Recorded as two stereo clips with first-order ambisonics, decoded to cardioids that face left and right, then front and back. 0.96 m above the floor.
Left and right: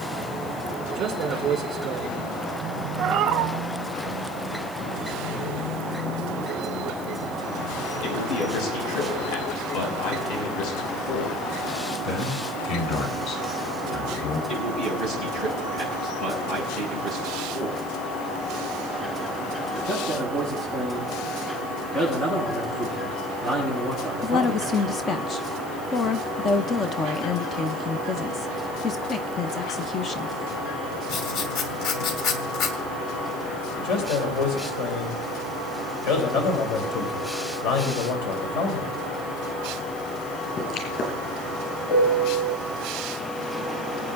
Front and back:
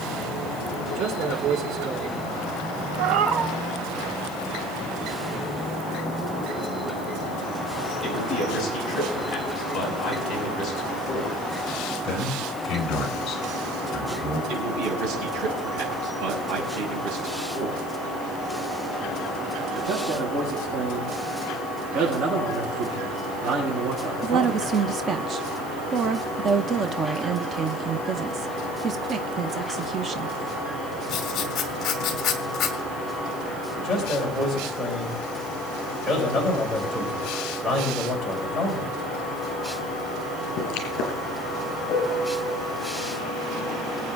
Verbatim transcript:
Just when the voice is going. It would be a risky trip, but I've taken risks before. Then came darkness. It would be a risky trip, perhaps, but I've taken risks before. Just when the voice is going. There's another one in the future, lying in the workshop. His letter was soon dispatched. Poor, though dilatory and detailed King Business, he was quick in its execution. Just then a voice exclaimed, "There's another one of two, lying in the water on the fountain."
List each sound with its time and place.
0.9 s a man speaking: 140° right, 4 m
3.0 s a cat meowing: 145° right, 1.1 m
8.0 s a man speaking: 85° left, 7 m
12.0 s a man speaking: 70° left, 5 m
14.5 s a man speaking: 160° left, 6 m
19.8 s a man speaking: 150° left, 6.5 m
24.2 s a woman speaking: 140° left, 0.8 m
31.1 s writing: 55° left, 1.9 m
33.8 s a man speaking: 90° left, 3.5 m
40.6 s a pop: 35° left, 4.5 m
41.9 s a piano: 50° left, 5.5 m